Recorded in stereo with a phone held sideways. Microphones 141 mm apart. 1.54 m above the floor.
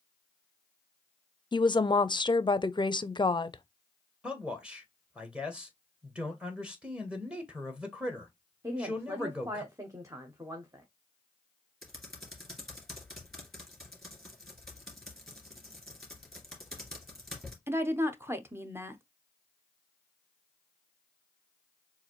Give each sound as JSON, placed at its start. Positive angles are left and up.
{"t": 1.5, "sound": "a woman speaking", "side_deg": 35, "distance_m": 0.5}
{"t": 4.2, "sound": "a man speaking", "side_deg": -5, "distance_m": 1.1}
{"t": 8.6, "sound": "a woman speaking", "side_deg": -20, "distance_m": 0.9}
{"t": 11.8, "sound": "typing on a keyboard", "side_deg": 0, "distance_m": 2.0}
{"t": 17.7, "sound": "a woman speaking", "side_deg": -15, "distance_m": 0.8}